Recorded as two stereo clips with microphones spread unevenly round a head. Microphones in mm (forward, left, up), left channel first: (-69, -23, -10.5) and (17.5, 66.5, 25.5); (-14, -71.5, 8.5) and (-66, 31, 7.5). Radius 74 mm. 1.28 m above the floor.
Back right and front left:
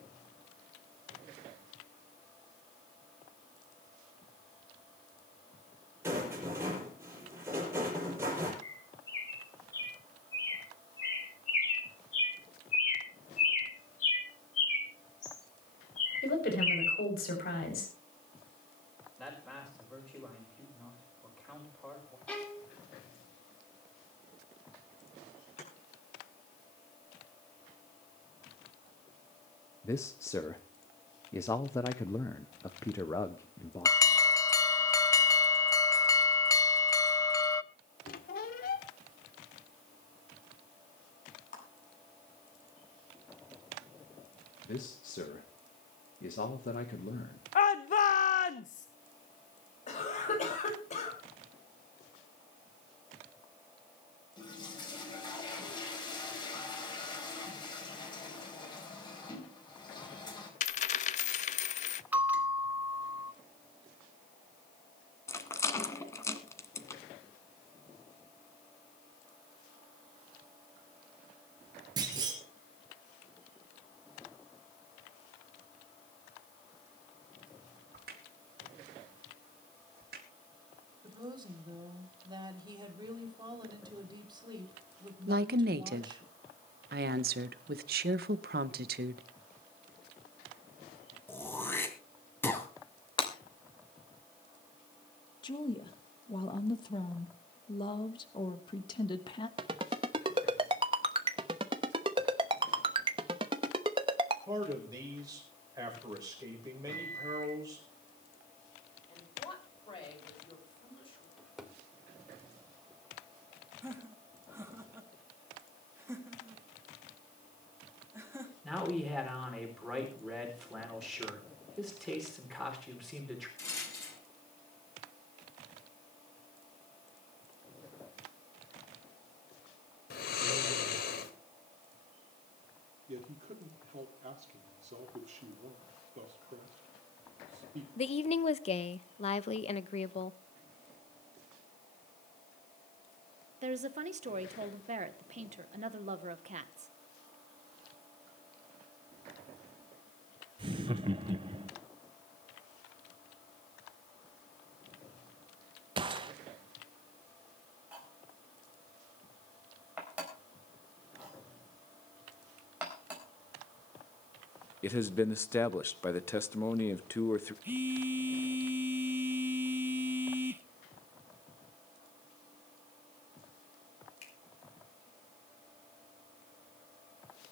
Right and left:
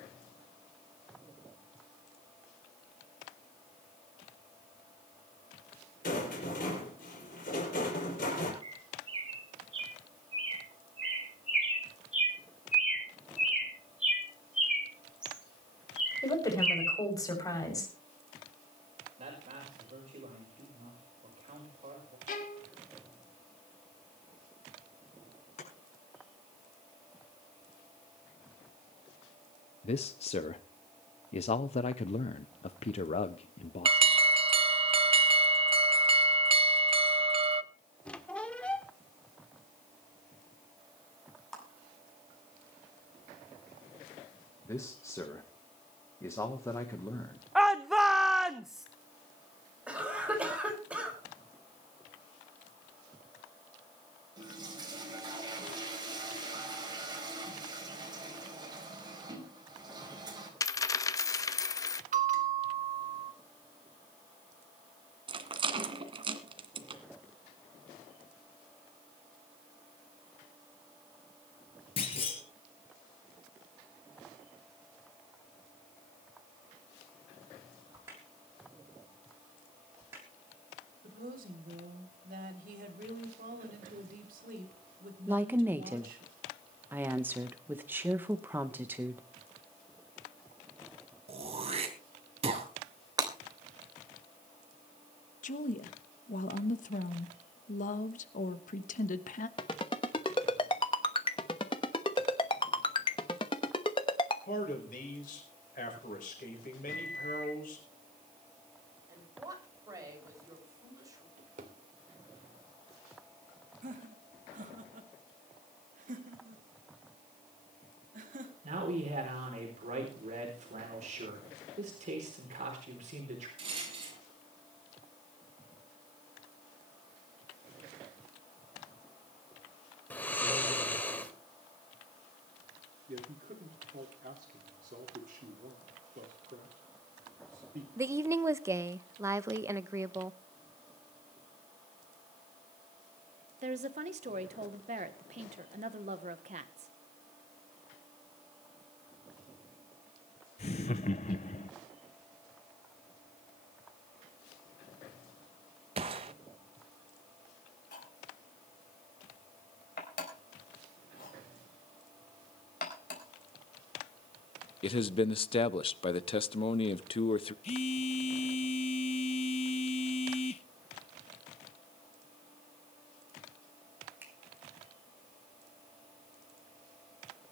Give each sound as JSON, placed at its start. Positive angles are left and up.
{"t": 6.0, "sound": "a rattle", "azimuth_deg": -25, "distance_m": 5.5}
{"t": 8.6, "sound": "a bird", "azimuth_deg": 155, "distance_m": 3.0}
{"t": 11.0, "sound": "a bird", "azimuth_deg": -160, "distance_m": 9.0}
{"t": 16.2, "sound": "a woman speaking", "azimuth_deg": -125, "distance_m": 7.5}
{"t": 19.2, "sound": "a man speaking", "azimuth_deg": 145, "distance_m": 5.0}
{"t": 22.3, "sound": "a violin", "azimuth_deg": -55, "distance_m": 2.0}
{"t": 25.6, "sound": "chopping", "azimuth_deg": -80, "distance_m": 6.5}
{"t": 29.8, "sound": "a man speaking", "azimuth_deg": -80, "distance_m": 0.6}
{"t": 33.9, "sound": "an alarm", "azimuth_deg": 155, "distance_m": 0.8}
{"t": 38.0, "sound": "a squeak", "azimuth_deg": -140, "distance_m": 1.3}
{"t": 41.5, "sound": "a clap", "azimuth_deg": -150, "distance_m": 8.0}
{"t": 44.6, "sound": "a man speaking", "azimuth_deg": -130, "distance_m": 1.5}
{"t": 47.5, "sound": "a shout", "azimuth_deg": -155, "distance_m": 0.7}
{"t": 49.9, "sound": "a cough", "azimuth_deg": -165, "distance_m": 6.0}
{"t": 54.4, "sound": "a toilet flushing", "azimuth_deg": 170, "distance_m": 5.0}
{"t": 60.6, "sound": "a dropped coin", "azimuth_deg": -105, "distance_m": 0.6}
{"t": 62.1, "sound": "a bell", "azimuth_deg": 120, "distance_m": 3.0}
{"t": 65.3, "sound": "a rattle", "azimuth_deg": 150, "distance_m": 1.9}
{"t": 72.0, "sound": "a clunk", "azimuth_deg": -10, "distance_m": 3.0}
{"t": 77.9, "sound": "a crack", "azimuth_deg": 40, "distance_m": 3.5}
{"t": 81.0, "sound": "a woman speaking", "azimuth_deg": 100, "distance_m": 3.5}
{"t": 85.3, "sound": "a woman speaking", "azimuth_deg": 40, "distance_m": 0.9}
{"t": 91.3, "sound": "throat clearing", "azimuth_deg": 150, "distance_m": 3.0}
{"t": 93.2, "sound": "breaking glass", "azimuth_deg": 170, "distance_m": 3.0}
{"t": 95.4, "sound": "a woman speaking", "azimuth_deg": -70, "distance_m": 1.3}
{"t": 99.6, "sound": "a ringtone", "azimuth_deg": -5, "distance_m": 0.9}
{"t": 104.5, "sound": "a man speaking", "azimuth_deg": -20, "distance_m": 5.0}
{"t": 106.9, "sound": "a microwave", "azimuth_deg": -55, "distance_m": 4.5}
{"t": 109.1, "sound": "a woman speaking", "azimuth_deg": 175, "distance_m": 7.0}
{"t": 111.4, "sound": "a drawer", "azimuth_deg": 130, "distance_m": 2.5}
{"t": 113.8, "sound": "laughter", "azimuth_deg": 120, "distance_m": 3.0}
{"t": 118.6, "sound": "a man speaking", "azimuth_deg": 135, "distance_m": 3.5}
{"t": 123.6, "sound": "a rattle", "azimuth_deg": 160, "distance_m": 8.0}
{"t": 130.1, "sound": "snoring", "azimuth_deg": -135, "distance_m": 2.0}
{"t": 133.1, "sound": "a man speaking", "azimuth_deg": 75, "distance_m": 2.5}
{"t": 138.0, "sound": "a woman speaking", "azimuth_deg": -175, "distance_m": 0.8}
{"t": 143.6, "sound": "a woman speaking", "azimuth_deg": 80, "distance_m": 1.2}
{"t": 150.6, "sound": "laughter", "azimuth_deg": -15, "distance_m": 0.6}
{"t": 156.0, "sound": "a gunshot", "azimuth_deg": 70, "distance_m": 0.6}
{"t": 157.9, "sound": "cutlery clinking", "azimuth_deg": -35, "distance_m": 3.5}
{"t": 164.8, "sound": "a man speaking", "azimuth_deg": -80, "distance_m": 0.7}
{"t": 167.6, "sound": "a phone buzzing", "azimuth_deg": -20, "distance_m": 0.6}
{"t": 174.2, "sound": "a finger snap", "azimuth_deg": -170, "distance_m": 4.5}